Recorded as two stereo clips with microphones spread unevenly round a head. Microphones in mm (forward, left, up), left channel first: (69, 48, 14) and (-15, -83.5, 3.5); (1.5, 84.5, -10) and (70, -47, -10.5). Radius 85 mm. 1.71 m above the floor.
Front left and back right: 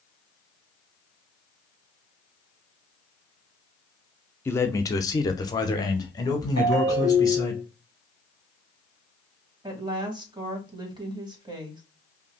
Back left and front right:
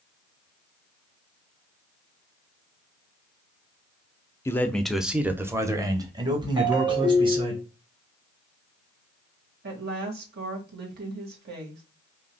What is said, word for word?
He led me to a seat at the farther end, and opening a door close beside. At last Garth lifted his face.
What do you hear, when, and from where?
4.5 s a man speaking: 85° left, 0.6 m; by 7.6 s 10° right, 1.9 m
6.6 s a ringtone: 145° right, 2 m
9.6 s a woman speaking: 60° right, 1.8 m